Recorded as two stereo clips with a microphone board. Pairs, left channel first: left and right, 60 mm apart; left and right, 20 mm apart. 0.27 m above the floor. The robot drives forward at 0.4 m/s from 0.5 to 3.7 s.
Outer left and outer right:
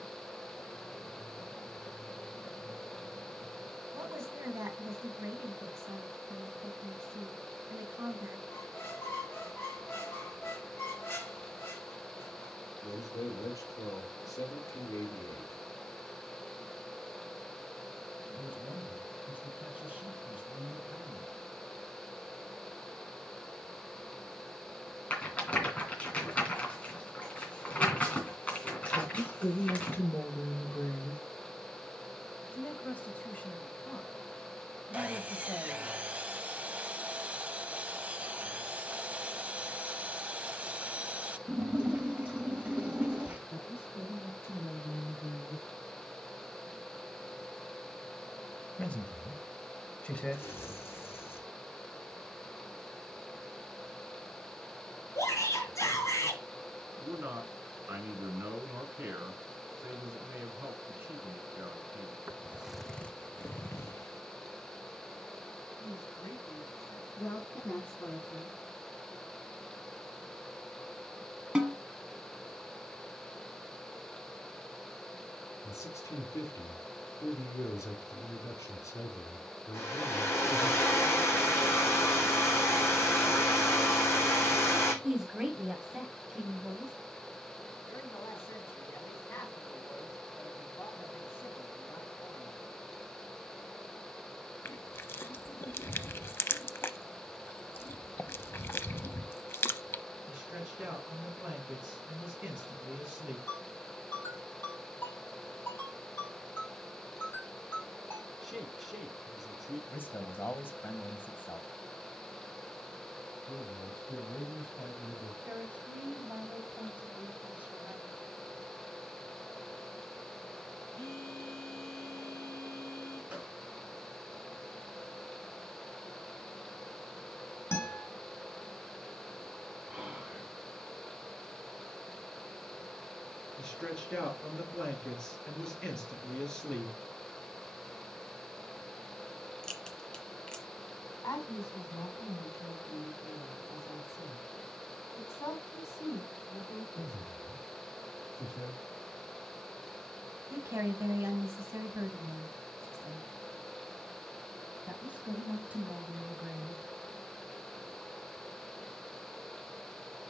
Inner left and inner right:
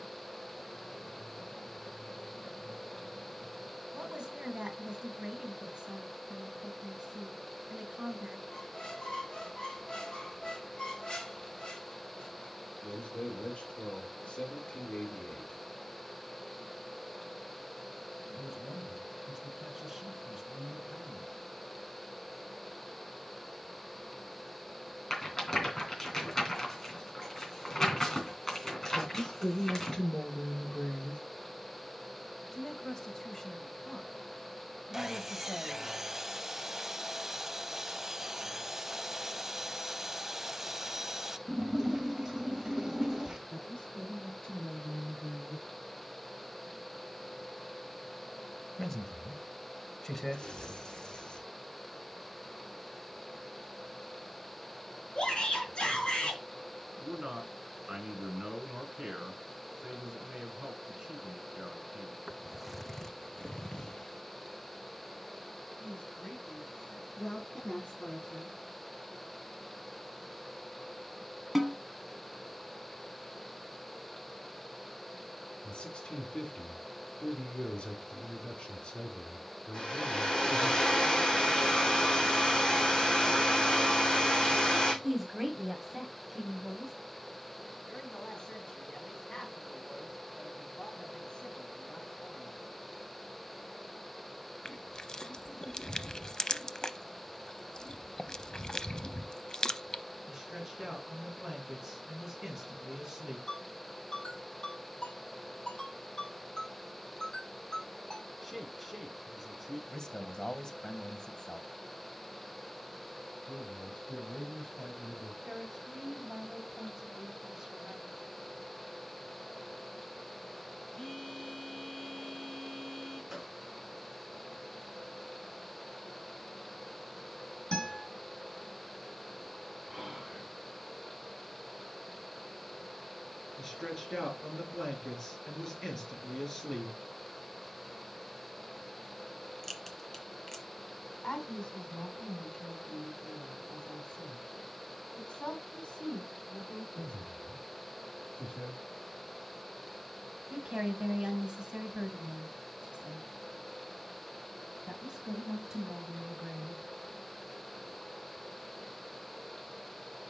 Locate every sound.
3.9 s a woman speaking: 50° right (ahead or behind), 2 m
8.5 s a squeak: 45° left (ahead or behind), 5 m
12.8 s a man speaking: 70° left (ahead or behind), 4 m
18.3 s a man speaking: 25° right (ahead or behind), 1.7 m
25.1 s a rattle: 25° left (ahead or behind), 3 m
28.9 s a woman speaking: 35° left (ahead or behind), 4 m
32.5 s a woman speaking: 25° left (ahead or behind), 1.6 m
34.9 s sawing: 25° right (ahead or behind), 0.6 m
41.5 s a splash: 25° right (ahead or behind), 1.6 m
43.5 s a woman speaking: 40° left (ahead or behind), 5.5 m
48.8 s a man speaking: 20° left (ahead or behind), 0.9 m
50.3 s tearing paper: 45° left (ahead or behind), 5 m
55.1 s a shout: 55° left (ahead or behind), 4.5 m
57.0 s a man speaking: 45° right (ahead or behind), 2.5 m
62.3 s footsteps: 40° right (ahead or behind), 0.6 m; by 64.2 s 55° left (ahead or behind), 1.4 m
65.8 s a woman speaking: 55° left (ahead or behind), 2.5 m
67.2 s a woman speaking: 30° left (ahead or behind), 2.5 m
71.5 s a snare drum: 15° right (ahead or behind), 1.4 m
75.6 s a man speaking: 60° left (ahead or behind), 2.5 m
79.7 s a hair dryer: 45° left (ahead or behind), 2.5 m
85.0 s a woman speaking: 10° right (ahead or behind), 1.5 m
87.9 s a man speaking: 45° left (ahead or behind), 2.5 m
94.7 s crushing: 45° left (ahead or behind), 0.5 m
100.3 s a man speaking: 15° right (ahead or behind), 3 m
103.5 s a ringtone: 35° left (ahead or behind), 5 m
108.4 s a man speaking: centre (ahead or behind), 2 m
109.9 s a man speaking: 35° left (ahead or behind), 1.1 m
113.5 s a man speaking: 40° left (ahead or behind), 2 m
115.4 s a woman speaking: 30° right (ahead or behind), 2.0 m
120.9 s a phone buzzing: 40° left (ahead or behind), 3.5 m
123.3 s a gunshot: 25° right (ahead or behind), 2.5 m
127.7 s a guitar: 50° left (ahead or behind), 3.5 m
129.9 s whispering: 15° right (ahead or behind), 2.5 m
133.6 s a man speaking: 10° left (ahead or behind), 3.5 m
139.6 s a crack: 15° left (ahead or behind), 1.4 m
141.2 s a woman speaking: 55° left (ahead or behind), 1.9 m
146.9 s a man speaking: 60° left (ahead or behind), 3 m
150.5 s a woman speaking: 50° right (ahead or behind), 2.0 m
154.9 s a woman speaking: 25° right (ahead or behind), 1.8 m